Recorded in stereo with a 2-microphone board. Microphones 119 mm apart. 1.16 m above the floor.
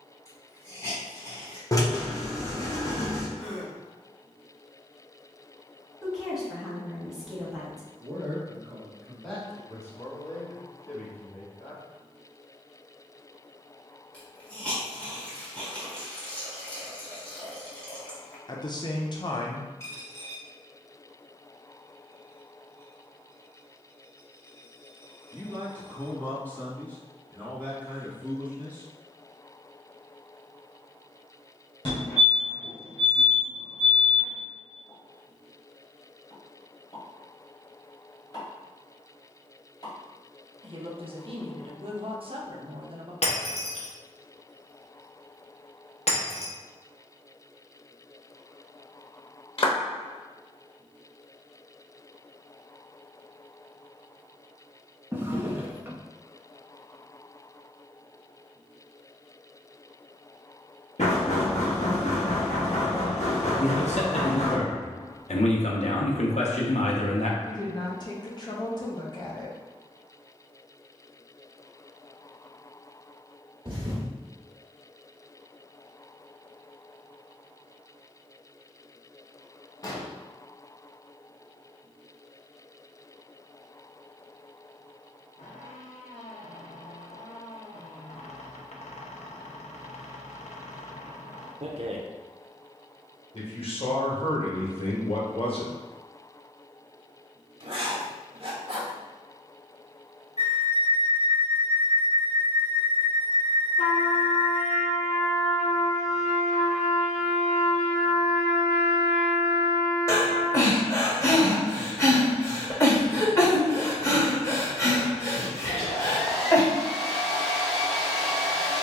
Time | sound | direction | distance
0.2 | a hiss | 25° left (ahead or behind) | 2.0 m
1.7 | a drill | 30° left (ahead or behind) | 0.8 m
3.4 | a gasp | 60° left (ahead or behind) | 0.9 m
6.0 | a woman speaking | 5° right (ahead or behind) | 1.6 m
8.0 | a man speaking | 5° left (ahead or behind) | 1.7 m
9.7 | a man speaking | 70° left (ahead or behind) | 1.4 m
14.1 | a hiss | 10° left (ahead or behind) | 1.5 m
18.5 | a man speaking | 40° left (ahead or behind) | 0.6 m
19.8 | a dropped coin | 25° left (ahead or behind) | 1.2 m
25.3 | a man speaking | 15° left (ahead or behind) | 1.9 m
31.9 | a fire alarm | 45° left (ahead or behind) | 1.8 m
34.9 | a pop | 35° left (ahead or behind) | 1.8 m
40.6 | a woman speaking | 50° right (ahead or behind) | 0.8 m
43.2 | breaking glass | 60° left (ahead or behind) | 0.9 m
49.6 | a clap | 50° left (ahead or behind) | 0.9 m
55.1 | a drawer | 20° right (ahead or behind) | 0.5 m
61.0 | knocking | 70° left (ahead or behind) | 1.2 m
63.5 | a man speaking | 70° left (ahead or behind) | 0.8 m
67.4 | a woman speaking | 35° left (ahead or behind) | 1.1 m
73.7 | a thud | 40° right (ahead or behind) | 1.1 m
79.8 | an explosion | 30° left (ahead or behind) | 0.8 m
85.4 | a squeak | 70° left (ahead or behind) | 0.8 m
91.6 | a rattle | 60° right (ahead or behind) | 0.5 m
93.3 | a man speaking | 50° left (ahead or behind) | 1.2 m
97.6 | writing | 50° right (ahead or behind) | 1.0 m
100.4 | a flute | 75° left (ahead or behind) | 1.4 m
103.8 | a trumpet | 70° left (ahead or behind) | 0.9 m
110.1 | breathing | 25° left (ahead or behind) | 0.9 m
115.7 | a hair dryer | 55° left (ahead or behind) | 1.5 m